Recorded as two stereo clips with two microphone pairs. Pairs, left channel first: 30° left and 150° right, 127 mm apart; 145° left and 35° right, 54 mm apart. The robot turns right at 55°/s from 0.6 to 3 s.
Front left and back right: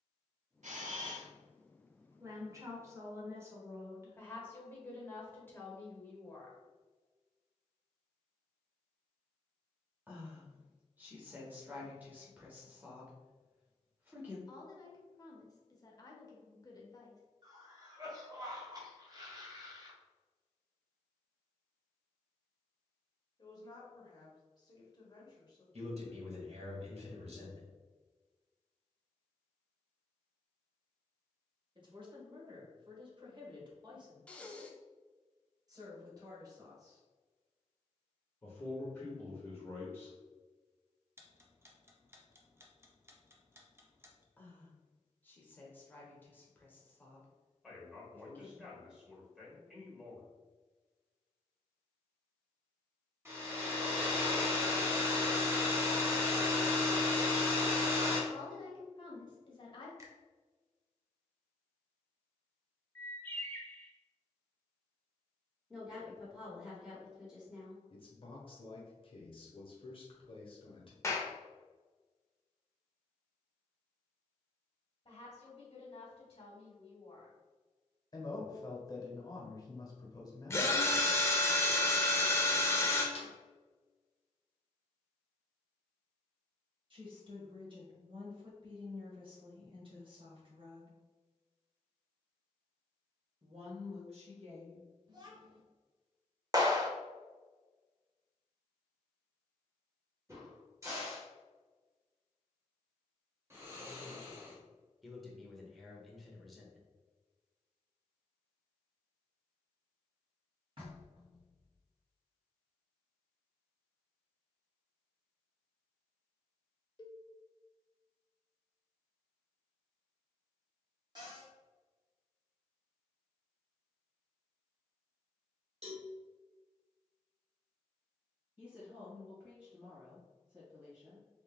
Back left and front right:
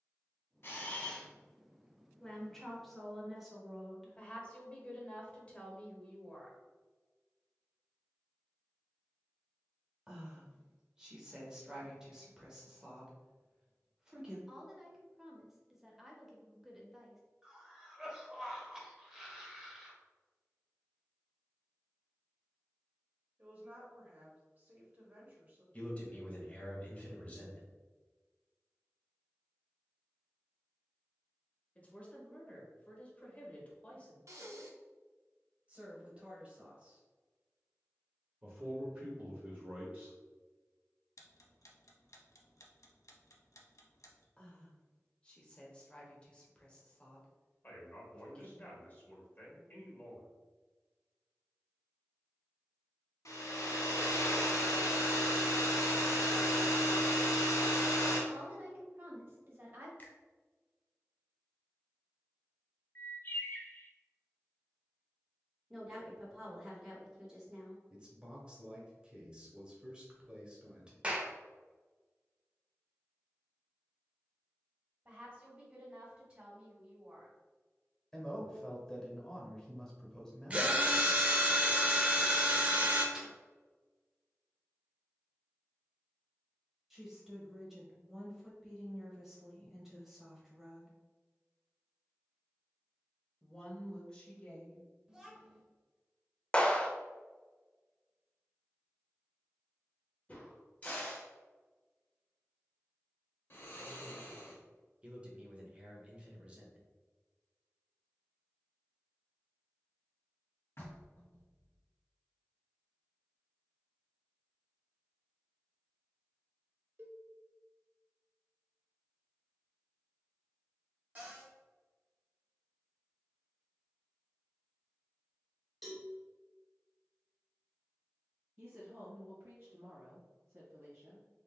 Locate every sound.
0.6 s a camera shutter: 170° right, 0.7 m; by 1.3 s 130° right, 0.7 m
2.2 s a woman speaking: 155° right, 0.9 m; by 4.2 s 110° right, 0.9 m
4.2 s a woman speaking: 90° left, 1.1 m
10.1 s a woman speaking: 85° right, 0.8 m
14.5 s a woman speaking: 35° left, 0.8 m
17.4 s a cough: 105° right, 1.2 m
23.4 s a woman speaking: 5° right, 1.2 m
25.7 s a man speaking: 150° right, 1.5 m
31.8 s a woman speaking: 160° right, 1.1 m
34.3 s breathing: 50° right, 0.6 m
35.7 s a woman speaking: 95° right, 1.5 m
38.4 s a man speaking: 25° right, 1.1 m
41.2 s ticking: 140° left, 0.6 m
44.4 s a woman speaking: 90° left, 1.0 m
47.6 s a man speaking: 130° left, 1.6 m
53.2 s a hair dryer: 140° left, 1.2 m
58.3 s a woman speaking: 5° right, 1.3 m
60.0 s a finger snap: 165° left, 0.6 m
63.0 s a bird: 105° left, 0.9 m
65.7 s a woman speaking: 75° right, 1.4 m
67.9 s a man speaking: 25° left, 1.2 m
71.0 s a clap: 10° right, 0.7 m
75.0 s a woman speaking: 10° left, 1.9 m
78.1 s a man speaking: 70° left, 1.0 m
80.5 s a drill: 10° right, 0.6 m
83.2 s a snare drum: 35° left, 0.9 m
86.9 s a woman speaking: 115° right, 1.5 m
93.4 s a woman speaking: 140° right, 1.8 m
95.1 s a child speaking: 105° right, 0.7 m
96.5 s a clap: 160° right, 0.6 m
100.3 s a crack: 175° left, 1.3 m
103.5 s snoring: 150° left, 1.0 m
105.0 s a man speaking: 55° right, 0.8 m
110.8 s knocking: 175° left, 1.8 m
117.0 s a cowbell: 5° right, 0.6 m
121.2 s a cupboard door: 95° right, 1.8 m
125.8 s a cowbell: 120° right, 1.1 m
128.6 s a woman speaking: 70° right, 1.7 m